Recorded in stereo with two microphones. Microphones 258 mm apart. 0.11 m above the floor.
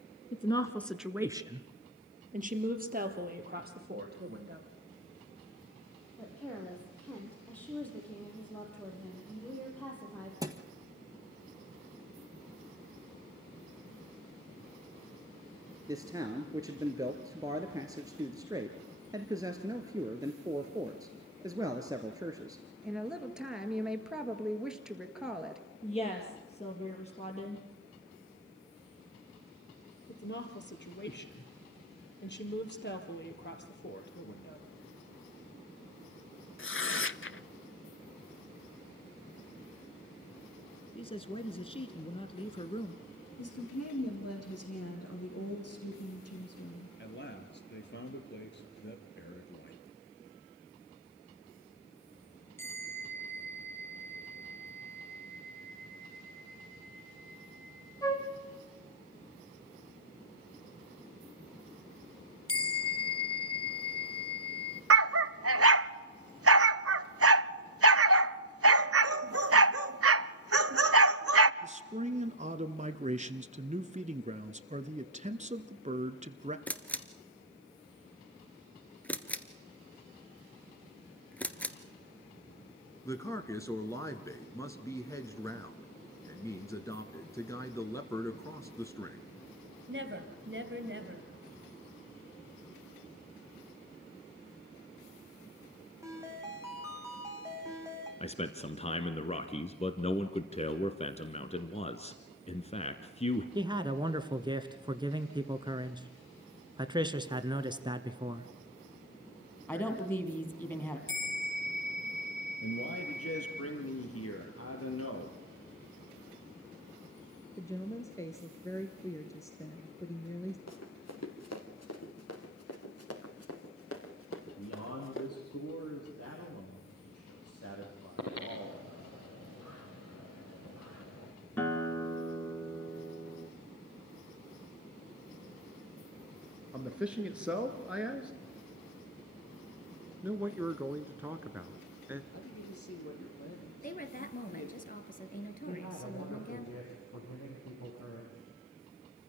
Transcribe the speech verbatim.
It's an awful situation. And she moves stealthily across the floor to a window. But perilous, Kent assures the king of his love toward him, and we are pacified. This town, which had been built to bar the passage through the strait, had possessed no fewer than four forts, as well as several churches. In a little time, you may probably wish to recall it. Yes, Sylvia responded. It's an awful situation. And she moves stealthily across the floor to the window. She's as white as a sheet and will not leave her room. His companion leant his hand on the old sleeping tombstone. At last, they found a place that Eric liked. Spring and autumn migrations to new feeding grounds are the attempts of the bird to grab. The carcass or live bait must be hedged round, and means adopted to guide the leopard across the string. Never, never, never. I spent some time in the Rockies, but no one could tell where Phantom Mountain was. In fact, few... He had a wonderful gift for giving people courage. Patricius had noticed that before. I don't believe he's even had... And why did Jez bring me here? I don't know. The gentleman's face looked very queer just then, but he merely... Beyond this door is that alone. Satisfied. On the fishing itself, I asked? Know what you were going to talk about. Eh? I didn't even see what you're planning. They were at that moment just opposite a notorious saloon again.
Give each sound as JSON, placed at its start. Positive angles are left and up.
{"t": 0.3, "sound": "a woman speaking", "side_deg": 25, "distance_m": 1.1}
{"t": 6.2, "sound": "a woman speaking", "side_deg": 5, "distance_m": 5.0}
{"t": 10.4, "sound": "a thud", "side_deg": -15, "distance_m": 1.4}
{"t": 15.9, "sound": "a man speaking", "side_deg": -15, "distance_m": 1.6}
{"t": 22.8, "sound": "a woman speaking", "side_deg": -5, "distance_m": 1.9}
{"t": 25.8, "sound": "a woman speaking", "side_deg": 25, "distance_m": 3.0}
{"t": 30.1, "sound": "a woman speaking", "side_deg": 45, "distance_m": 3.0}
{"t": 36.6, "sound": "tearing paper", "side_deg": 50, "distance_m": 0.6}
{"t": 41.0, "sound": "a man speaking", "side_deg": 20, "distance_m": 1.1}
{"t": 43.4, "sound": "a woman speaking", "side_deg": 70, "distance_m": 5.5}
{"t": 47.0, "sound": "a man speaking", "side_deg": 45, "distance_m": 2.5}
{"t": 52.6, "sound": "a bell", "side_deg": 10, "distance_m": 7.0}
{"t": 58.0, "sound": "a flute", "side_deg": 15, "distance_m": 4.5}
{"t": 62.5, "sound": "a bell", "side_deg": 60, "distance_m": 0.6}
{"t": 64.9, "sound": "a dog barking", "side_deg": -65, "distance_m": 0.5}
{"t": 71.6, "sound": "a man speaking", "side_deg": -30, "distance_m": 1.2}
{"t": 76.7, "sound": "a camera shutter", "side_deg": 5, "distance_m": 1.3}
{"t": 83.0, "sound": "a man speaking", "side_deg": 10, "distance_m": 1.3}
{"t": 89.9, "sound": "a woman speaking", "side_deg": -45, "distance_m": 2.5}
{"t": 96.0, "sound": "a ringtone", "side_deg": -10, "distance_m": 5.5}
{"t": 98.2, "sound": "a man speaking", "side_deg": 25, "distance_m": 1.2}
{"t": 103.5, "sound": "a man speaking", "side_deg": -15, "distance_m": 1.2}
{"t": 109.7, "sound": "a woman speaking", "side_deg": 10, "distance_m": 3.5}
{"t": 111.1, "sound": "a bell", "side_deg": 50, "distance_m": 3.0}
{"t": 112.6, "sound": "a man speaking", "side_deg": 65, "distance_m": 3.0}
{"t": 117.6, "sound": "a woman speaking", "side_deg": 10, "distance_m": 1.5}
{"t": 120.7, "sound": "running footsteps", "side_deg": 90, "distance_m": 3.5}
{"t": 124.6, "sound": "a man speaking", "side_deg": 70, "distance_m": 4.5}
{"t": 128.2, "sound": "breathing", "side_deg": 75, "distance_m": 5.5}
{"t": 131.6, "sound": "a guitar", "side_deg": 10, "distance_m": 1.1}
{"t": 136.7, "sound": "a man speaking", "side_deg": -5, "distance_m": 1.9}
{"t": 140.2, "sound": "a man speaking", "side_deg": -10, "distance_m": 1.1}
{"t": 142.3, "sound": "a man speaking", "side_deg": 60, "distance_m": 3.0}
{"t": 143.8, "sound": "a woman speaking", "side_deg": 35, "distance_m": 1.8}
{"t": 145.7, "sound": "a man speaking", "side_deg": 70, "distance_m": 6.5}